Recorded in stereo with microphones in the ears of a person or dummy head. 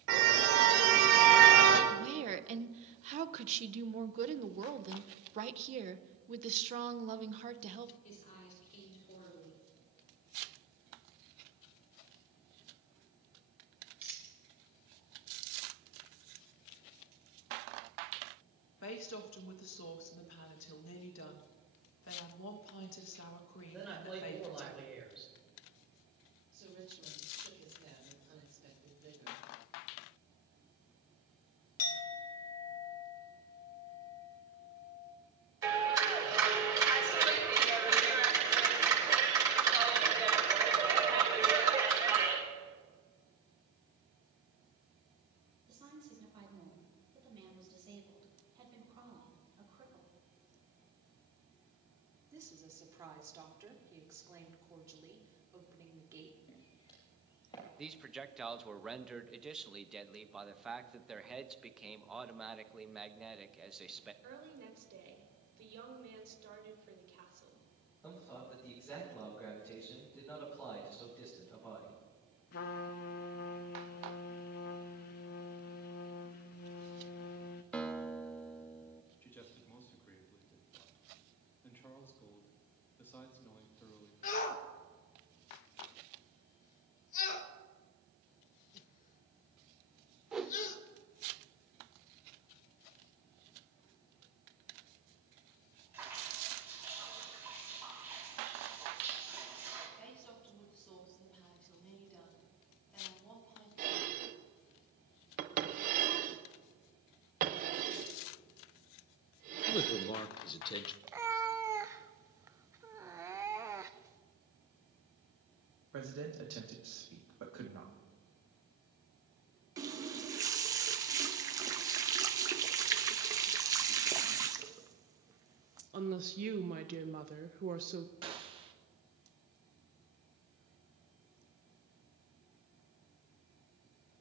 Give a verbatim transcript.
Where and how could she do more good in the world than right here with the strong, loving heart to help? His eyes beamed horribly. Baste often with the sauce in the pan until nearly done. Then add one pint of sour cream then and I the bacon. More lively airs. Sir Richmond shook his head with unexpected vigor. The sign signified more that the man was disabled, had been crawling, a cripple. This is a surprise, Doctor, he exclaimed cordially, opening the gate. These projectiles were rendered additionally deadly by the fact that their heads became automatically magnetic as they sped. Early next day, the young man started for the castle. Some thought that the exact law of gravitation did not apply to so distant a body. She jested most agreeably, Dick thought. And Charles Gould, besides knowing thoroughly... Baste often with the sauce in the pan until nearly done. Then add one pint of... He would remark his attention. President attempted to speak, but could not. Unless you, my dear mother, who are so...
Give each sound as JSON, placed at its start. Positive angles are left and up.
{"t": 0.1, "sound": "a car horn", "side_deg": -65, "distance_m": 3.0}
{"t": 1.9, "sound": "a woman speaking", "side_deg": -40, "distance_m": 0.9}
{"t": 8.0, "sound": "a woman speaking", "side_deg": 45, "distance_m": 4.0}
{"t": 14.0, "sound": "a dropped coin", "side_deg": -5, "distance_m": 1.8}
{"t": 18.8, "sound": "a woman speaking", "side_deg": 70, "distance_m": 1.7}
{"t": 23.7, "sound": "a man speaking", "side_deg": -5, "distance_m": 5.5}
{"t": 26.5, "sound": "a woman speaking", "side_deg": -60, "distance_m": 4.0}
{"t": 31.8, "sound": "a clink", "side_deg": 85, "distance_m": 2.5}
{"t": 35.6, "sound": "a clap", "side_deg": -20, "distance_m": 8.5}
{"t": 45.7, "sound": "a woman speaking", "side_deg": -25, "distance_m": 10.0}
{"t": 52.3, "sound": "a woman speaking", "side_deg": -15, "distance_m": 3.5}
{"t": 56.5, "sound": "footsteps", "side_deg": 30, "distance_m": 6.5}
{"t": 57.8, "sound": "a man speaking", "side_deg": 0, "distance_m": 0.9}
{"t": 64.2, "sound": "a woman speaking", "side_deg": -65, "distance_m": 5.0}
{"t": 68.0, "sound": "a man speaking", "side_deg": 5, "distance_m": 6.0}
{"t": 72.5, "sound": "a trumpet", "side_deg": 55, "distance_m": 0.8}
{"t": 77.7, "sound": "a guitar", "side_deg": 10, "distance_m": 0.7}
{"t": 79.2, "sound": "a man speaking", "side_deg": 10, "distance_m": 2.0}
{"t": 84.2, "sound": "a shout", "side_deg": 45, "distance_m": 1.5}
{"t": 90.3, "sound": "a whoosh", "side_deg": 0, "distance_m": 1.1}
{"t": 95.9, "sound": "dripping", "side_deg": -10, "distance_m": 5.5}
{"t": 100.0, "sound": "a woman speaking", "side_deg": 10, "distance_m": 10.0}
{"t": 103.8, "sound": "dishes clattering", "side_deg": -45, "distance_m": 1.3}
{"t": 109.7, "sound": "a man speaking", "side_deg": 25, "distance_m": 0.7}
{"t": 111.0, "sound": "a cat meowing", "side_deg": -10, "distance_m": 0.6}
{"t": 115.9, "sound": "a man speaking", "side_deg": -85, "distance_m": 2.0}
{"t": 119.8, "sound": "a running tap", "side_deg": -15, "distance_m": 0.8}
{"t": 125.9, "sound": "a woman speaking", "side_deg": -45, "distance_m": 0.8}
{"t": 128.2, "sound": "a gunshot", "side_deg": -30, "distance_m": 1.2}